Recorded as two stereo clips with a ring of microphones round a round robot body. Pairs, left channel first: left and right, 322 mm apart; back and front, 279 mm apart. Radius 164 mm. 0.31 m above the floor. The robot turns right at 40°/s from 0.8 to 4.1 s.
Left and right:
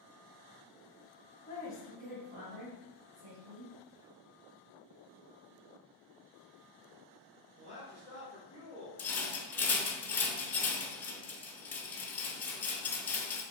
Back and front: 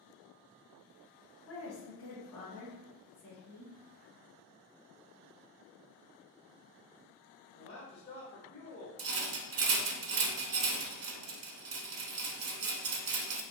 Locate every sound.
1.5 s a woman speaking: 155° left, 2 m; by 3.7 s 110° right, 2 m
7.6 s a man speaking: 125° right, 1.5 m
9.0 s a rattle: 5° left, 0.7 m